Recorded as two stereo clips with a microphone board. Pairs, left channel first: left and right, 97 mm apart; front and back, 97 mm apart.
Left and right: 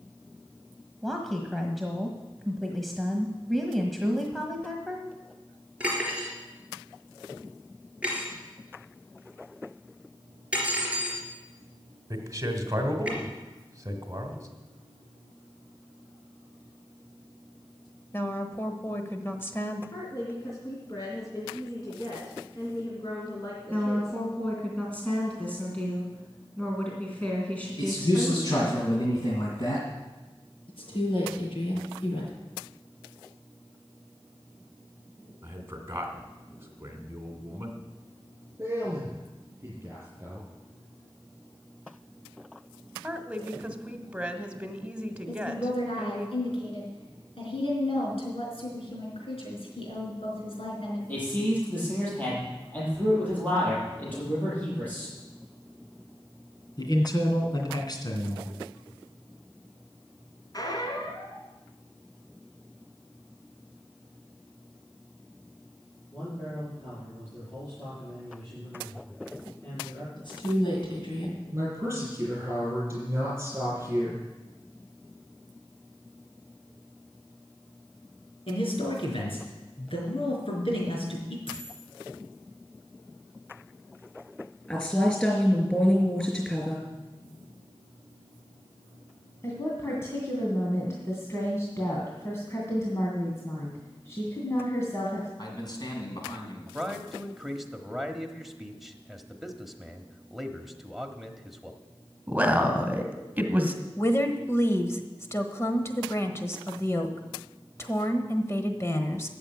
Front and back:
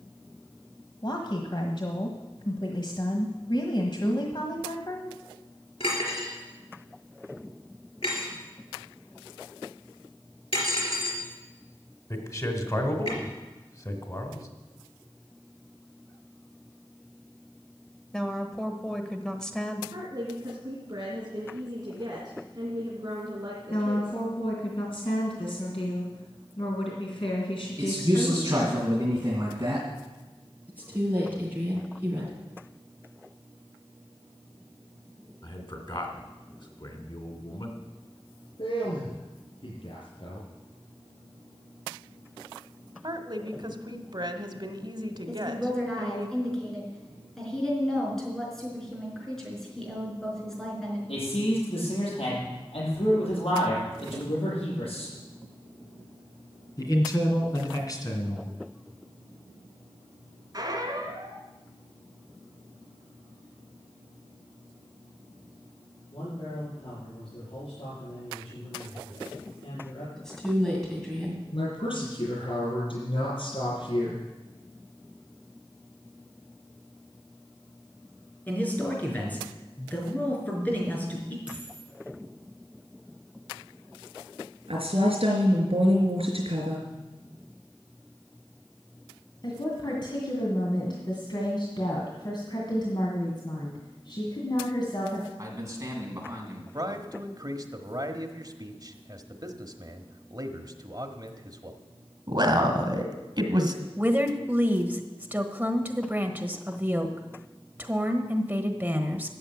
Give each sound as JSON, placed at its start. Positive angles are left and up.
{"t": 1.0, "sound": "a woman speaking", "azimuth_deg": 0, "distance_m": 1.4}
{"t": 5.8, "sound": "cutlery clinking", "azimuth_deg": -15, "distance_m": 4.0}
{"t": 12.1, "sound": "a man speaking", "azimuth_deg": -45, "distance_m": 1.8}
{"t": 18.1, "sound": "a woman speaking", "azimuth_deg": 75, "distance_m": 1.3}
{"t": 19.9, "sound": "a woman speaking", "azimuth_deg": 130, "distance_m": 3.0}
{"t": 23.7, "sound": "a woman speaking", "azimuth_deg": 15, "distance_m": 3.0}
{"t": 27.8, "sound": "a man speaking", "azimuth_deg": 125, "distance_m": 2.5}
{"t": 30.7, "sound": "a woman speaking", "azimuth_deg": 110, "distance_m": 6.0}
{"t": 35.4, "sound": "a man speaking", "azimuth_deg": -30, "distance_m": 2.5}
{"t": 38.6, "sound": "a man speaking", "azimuth_deg": -30, "distance_m": 6.5}
{"t": 43.0, "sound": "a woman speaking", "azimuth_deg": -165, "distance_m": 1.4}
{"t": 45.3, "sound": "a woman speaking", "azimuth_deg": 85, "distance_m": 4.5}
{"t": 51.1, "sound": "a man speaking", "azimuth_deg": 15, "distance_m": 8.0}
{"t": 56.8, "sound": "a man speaking", "azimuth_deg": 50, "distance_m": 2.5}
{"t": 60.5, "sound": "a squeak", "azimuth_deg": 135, "distance_m": 1.7}
{"t": 66.1, "sound": "a man speaking", "azimuth_deg": 25, "distance_m": 7.0}
{"t": 70.2, "sound": "a woman speaking", "azimuth_deg": 85, "distance_m": 2.5}
{"t": 71.5, "sound": "a man speaking", "azimuth_deg": -25, "distance_m": 7.5}
{"t": 78.5, "sound": "a man speaking", "azimuth_deg": 75, "distance_m": 4.5}
{"t": 81.5, "sound": "a dropped coin", "azimuth_deg": 105, "distance_m": 5.5}
{"t": 84.7, "sound": "a woman speaking", "azimuth_deg": 170, "distance_m": 4.5}
{"t": 89.4, "sound": "a woman speaking", "azimuth_deg": 30, "distance_m": 2.5}
{"t": 95.4, "sound": "a man speaking", "azimuth_deg": 125, "distance_m": 3.0}
{"t": 96.7, "sound": "a man speaking", "azimuth_deg": 180, "distance_m": 1.2}
{"t": 102.3, "sound": "a man speaking", "azimuth_deg": -160, "distance_m": 1.8}
{"t": 104.0, "sound": "a woman speaking", "azimuth_deg": 120, "distance_m": 1.3}